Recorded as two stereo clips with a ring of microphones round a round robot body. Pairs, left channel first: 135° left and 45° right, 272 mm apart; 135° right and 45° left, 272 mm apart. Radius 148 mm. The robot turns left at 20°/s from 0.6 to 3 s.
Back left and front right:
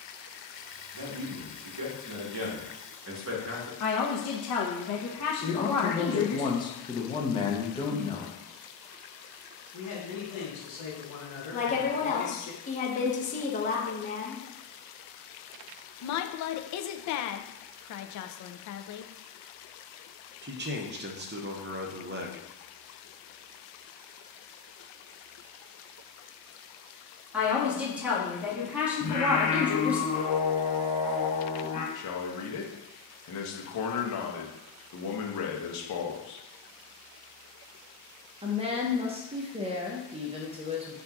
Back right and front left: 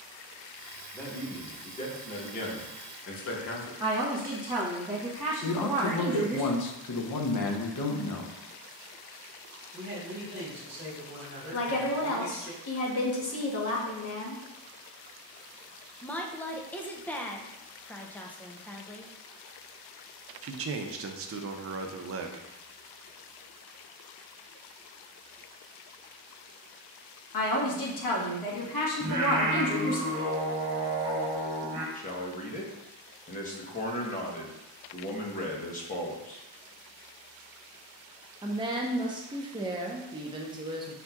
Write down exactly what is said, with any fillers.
That easy. You get that again. And spent half it. I always did tell you that your passion all our injuries. Once to the one man you don't know. We had many things to say to one another. Like everyone else, he had been to see the Laughing Man. My blood isn't bad, cried Jocelyn proudly. She changed and stood on her other leg. I always did tell you that your passion for our injuries. Shall I read it? And as the coroner nodded, the woman read as follows. A man must be fair, even to his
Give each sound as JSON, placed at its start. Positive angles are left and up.
{"t": 0.9, "sound": "a man speaking", "azimuth_deg": -50, "distance_m": 1.0}
{"t": 3.8, "sound": "a woman speaking", "azimuth_deg": 120, "distance_m": 0.8}
{"t": 5.4, "sound": "a man speaking", "azimuth_deg": -150, "distance_m": 0.8}
{"t": 9.7, "sound": "a man speaking", "azimuth_deg": 110, "distance_m": 1.6}
{"t": 11.5, "sound": "a woman speaking", "azimuth_deg": -165, "distance_m": 1.0}
{"t": 16.0, "sound": "a woman speaking", "azimuth_deg": 140, "distance_m": 0.5}
{"t": 20.4, "sound": "a man speaking", "azimuth_deg": 5, "distance_m": 0.5}
{"t": 27.3, "sound": "a woman speaking", "azimuth_deg": -130, "distance_m": 1.4}
{"t": 29.0, "sound": "singing", "azimuth_deg": 115, "distance_m": 1.8}
{"t": 31.9, "sound": "a man speaking", "azimuth_deg": 160, "distance_m": 0.9}
{"t": 38.4, "sound": "a woman speaking", "azimuth_deg": -5, "distance_m": 0.6}